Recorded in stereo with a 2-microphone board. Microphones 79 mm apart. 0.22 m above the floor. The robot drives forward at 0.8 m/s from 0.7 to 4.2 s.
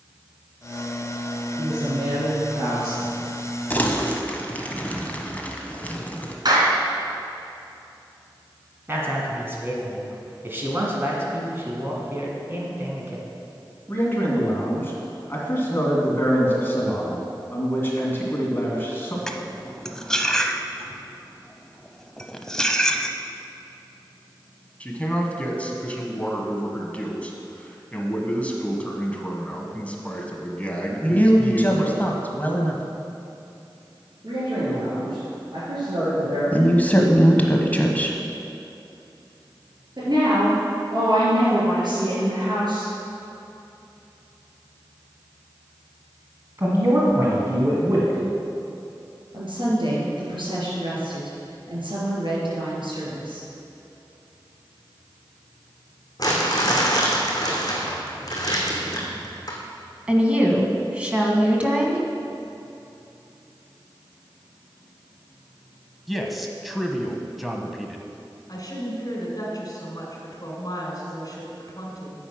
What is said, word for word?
Usa meia descalça. That actually is fair, you know. If she wants light-speed, she'll walk here any time again. We entered the lounge. I first noted the bearings of Ceylon, on which antiquity lavished so. She cannot get sufficient water over her guilt, and what does filter into her mouth in spite of a gag? We knew each other's thoughts well enough. Re-entering the lounge, I first noted the bearings. And you certainly ought to go to church. But now, oh, I never want to see it in the house. From your point of view, it would be. On Sunday, the procession rested, and someone read divine service. And you, shall you join me? Yes, trivial, John repeated. I shouldn't fear the Duchess so much for twelve miles as I should for twenty.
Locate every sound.
1.6 s a woman speaking: 65° right (ahead or behind), 2.5 m; by 3.2 s 50° right (ahead or behind), 3 m
3.7 s crumpling: 20° left (ahead or behind), 1.0 m
6.5 s a clap: 55° right (ahead or behind), 2 m
8.9 s a man speaking: 25° right (ahead or behind), 2.5 m
13.9 s a man speaking: 25° left (ahead or behind), 2.5 m
19.3 s cutlery clinking: 10° left (ahead or behind), 0.7 m
24.8 s a man speaking: 15° left (ahead or behind), 1.5 m
31.0 s a man speaking: 20° left (ahead or behind), 1.3 m
34.2 s a man speaking: 70° right (ahead or behind), 4 m
36.5 s a woman speaking: 20° left (ahead or behind), 1.0 m
40.0 s a woman speaking: 60° right (ahead or behind), 3.5 m
46.6 s a man speaking: 35° right (ahead or behind), 1.9 m
49.3 s a woman speaking: 75° right (ahead or behind), 3.5 m
56.2 s crumpling: 45° left (ahead or behind), 2.5 m
60.1 s a woman speaking: 15° right (ahead or behind), 1.6 m
66.1 s a man speaking: centre (ahead or behind), 1.1 m
68.5 s a woman speaking: 45° left (ahead or behind), 2.5 m